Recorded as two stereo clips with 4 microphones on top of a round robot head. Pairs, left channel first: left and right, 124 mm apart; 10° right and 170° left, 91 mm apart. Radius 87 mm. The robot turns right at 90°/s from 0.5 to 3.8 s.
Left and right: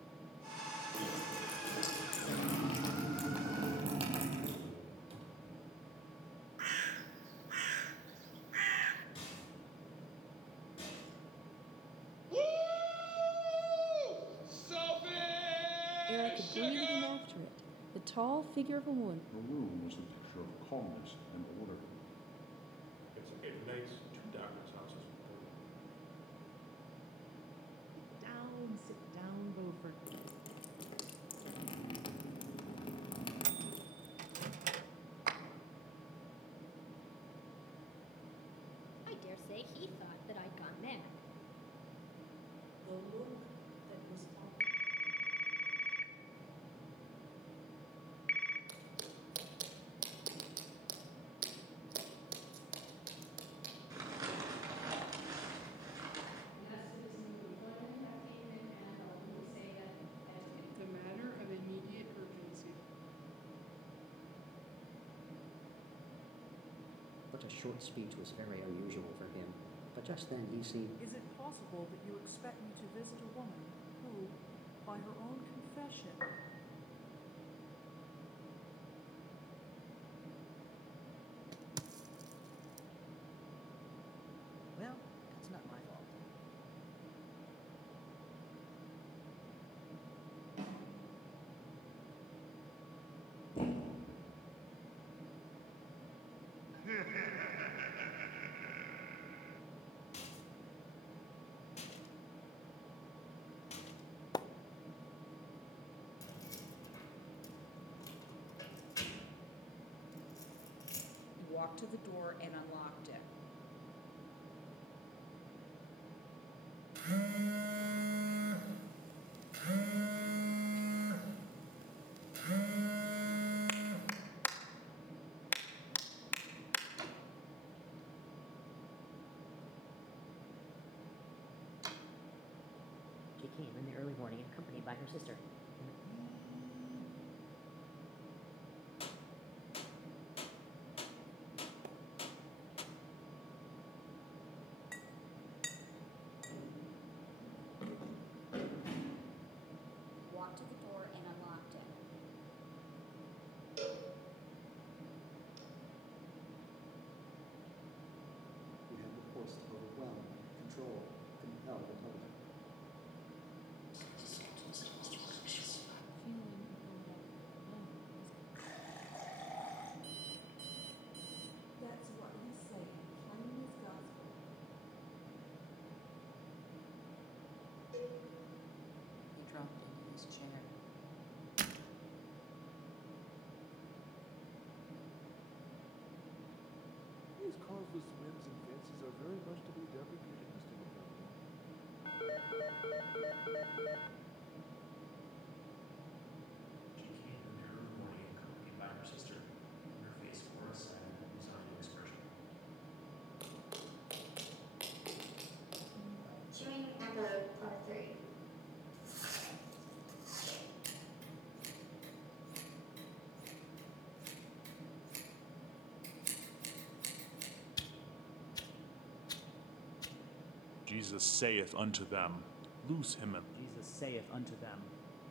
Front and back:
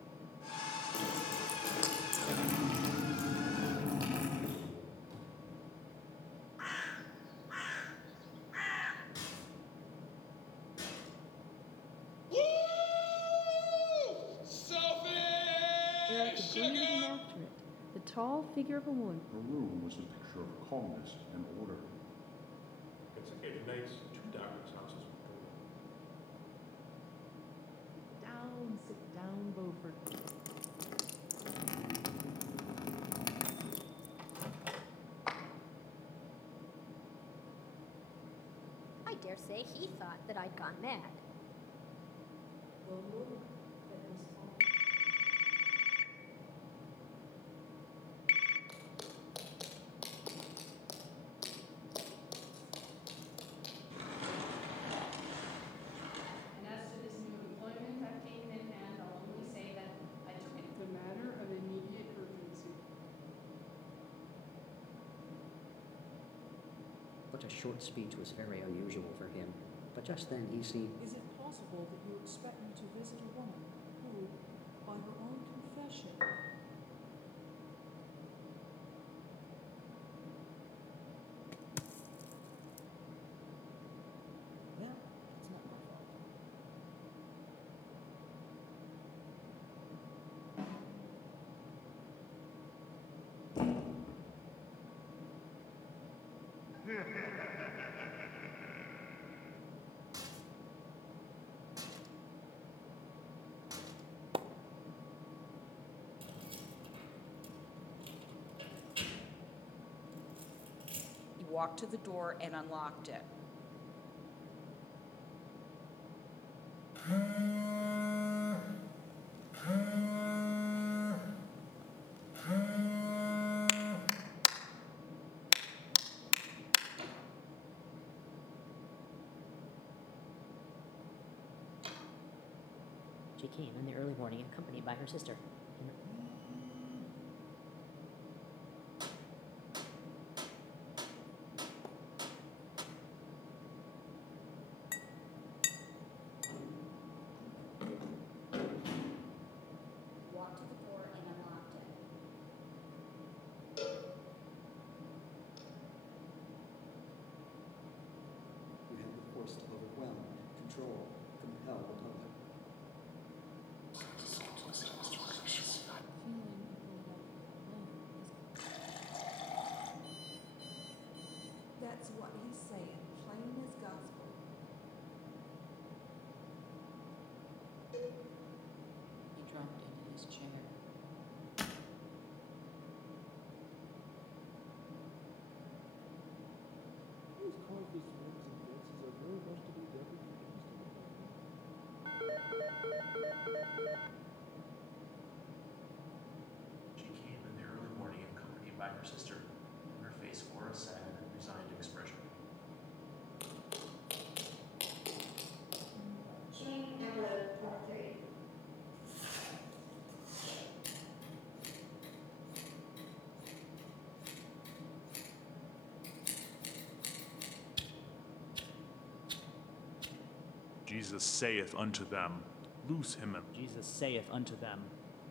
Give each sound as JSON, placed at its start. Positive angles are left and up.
{"t": 0.9, "sound": "dripping", "azimuth_deg": -25, "distance_m": 7.5}
{"t": 5.1, "sound": "a cupboard door", "azimuth_deg": -130, "distance_m": 3.5}
{"t": 6.6, "sound": "a bird", "azimuth_deg": -100, "distance_m": 0.6}
{"t": 9.2, "sound": "a rattle", "azimuth_deg": 35, "distance_m": 10.0}
{"t": 12.3, "sound": "a shout", "azimuth_deg": -10, "distance_m": 3.0}
{"t": 16.1, "sound": "a woman speaking", "azimuth_deg": -115, "distance_m": 0.6}
{"t": 19.3, "sound": "a man speaking", "azimuth_deg": 130, "distance_m": 1.8}
{"t": 23.0, "sound": "a man speaking", "azimuth_deg": -40, "distance_m": 5.0}
{"t": 28.0, "sound": "a woman speaking", "azimuth_deg": -100, "distance_m": 0.9}
{"t": 30.1, "sound": "dripping", "azimuth_deg": 35, "distance_m": 1.2}
{"t": 33.5, "sound": "a microwave", "azimuth_deg": -110, "distance_m": 0.7}
{"t": 35.3, "sound": "a clap", "azimuth_deg": -95, "distance_m": 1.2}
{"t": 39.1, "sound": "a woman speaking", "azimuth_deg": 50, "distance_m": 1.2}
{"t": 42.8, "sound": "a woman speaking", "azimuth_deg": -125, "distance_m": 6.0}
{"t": 44.6, "sound": "a phone ringing", "azimuth_deg": 5, "distance_m": 1.0}
{"t": 48.7, "sound": "footsteps", "azimuth_deg": -105, "distance_m": 3.0}
{"t": 53.9, "sound": "crumpling", "azimuth_deg": -150, "distance_m": 7.0}
{"t": 56.5, "sound": "a woman speaking", "azimuth_deg": 75, "distance_m": 6.5}
{"t": 60.8, "sound": "a woman speaking", "azimuth_deg": -75, "distance_m": 3.0}
{"t": 67.3, "sound": "a man speaking", "azimuth_deg": -40, "distance_m": 1.6}
{"t": 71.0, "sound": "a woman speaking", "azimuth_deg": 165, "distance_m": 1.2}
{"t": 76.2, "sound": "a piano", "azimuth_deg": 20, "distance_m": 2.0}
{"t": 81.5, "sound": "a crack", "azimuth_deg": -60, "distance_m": 0.6}
{"t": 84.8, "sound": "a man speaking", "azimuth_deg": 175, "distance_m": 1.4}
{"t": 90.6, "sound": "a snare drum", "azimuth_deg": -115, "distance_m": 9.0}
{"t": 93.5, "sound": "a thud", "azimuth_deg": 30, "distance_m": 5.0}
{"t": 96.7, "sound": "laughter", "azimuth_deg": -95, "distance_m": 0.9}
{"t": 100.1, "sound": "a rattle", "azimuth_deg": 120, "distance_m": 2.0}
{"t": 104.3, "sound": "a splash", "azimuth_deg": 150, "distance_m": 0.7}
{"t": 106.2, "sound": "keys jangling", "azimuth_deg": 150, "distance_m": 4.0}
{"t": 111.4, "sound": "a woman speaking", "azimuth_deg": 85, "distance_m": 1.5}
{"t": 117.0, "sound": "a phone buzzing", "azimuth_deg": -85, "distance_m": 2.5}
{"t": 123.7, "sound": "a clap", "azimuth_deg": 10, "distance_m": 1.2}
{"t": 127.0, "sound": "a door slam", "azimuth_deg": -150, "distance_m": 2.5}
{"t": 133.4, "sound": "a man speaking", "azimuth_deg": 10, "distance_m": 0.7}
{"t": 136.0, "sound": "a phone buzzing", "azimuth_deg": 100, "distance_m": 7.0}
{"t": 139.0, "sound": "a gunshot", "azimuth_deg": 130, "distance_m": 1.7}
{"t": 141.8, "sound": "a splash", "azimuth_deg": -70, "distance_m": 1.2}
{"t": 144.9, "sound": "a clink", "azimuth_deg": 5, "distance_m": 0.9}
{"t": 146.5, "sound": "running footsteps", "azimuth_deg": 35, "distance_m": 10.0}
{"t": 150.2, "sound": "a woman speaking", "azimuth_deg": -140, "distance_m": 3.5}
{"t": 153.8, "sound": "a cowbell", "azimuth_deg": -55, "distance_m": 4.0}
{"t": 158.9, "sound": "a man speaking", "azimuth_deg": -25, "distance_m": 4.0}
{"t": 163.9, "sound": "whispering", "azimuth_deg": 65, "distance_m": 3.5}
{"t": 166.1, "sound": "a woman speaking", "azimuth_deg": 135, "distance_m": 2.0}
{"t": 168.6, "sound": "a running tap", "azimuth_deg": 10, "distance_m": 2.5}
{"t": 170.0, "sound": "an alarm clock", "azimuth_deg": -105, "distance_m": 4.0}
{"t": 171.8, "sound": "a woman speaking", "azimuth_deg": 30, "distance_m": 3.0}
{"t": 177.9, "sound": "a cowbell", "azimuth_deg": -45, "distance_m": 9.5}
{"t": 179.4, "sound": "a woman speaking", "azimuth_deg": 150, "distance_m": 3.0}
{"t": 181.6, "sound": "a door slam", "azimuth_deg": -95, "distance_m": 1.1}
{"t": 187.4, "sound": "a man speaking", "azimuth_deg": 180, "distance_m": 0.9}
{"t": 192.1, "sound": "a phone ringing", "azimuth_deg": 140, "distance_m": 0.7}
{"t": 197.0, "sound": "a man speaking", "azimuth_deg": 90, "distance_m": 9.5}
{"t": 203.4, "sound": "footsteps", "azimuth_deg": -25, "distance_m": 5.0}
{"t": 205.9, "sound": "chewing", "azimuth_deg": -155, "distance_m": 6.0}
{"t": 210.8, "sound": "scissors", "azimuth_deg": -60, "distance_m": 6.5}
{"t": 217.8, "sound": "a whoosh", "azimuth_deg": 145, "distance_m": 1.0}
{"t": 220.9, "sound": "a man speaking", "azimuth_deg": -100, "distance_m": 0.6}
{"t": 223.5, "sound": "a man speaking", "azimuth_deg": 20, "distance_m": 0.5}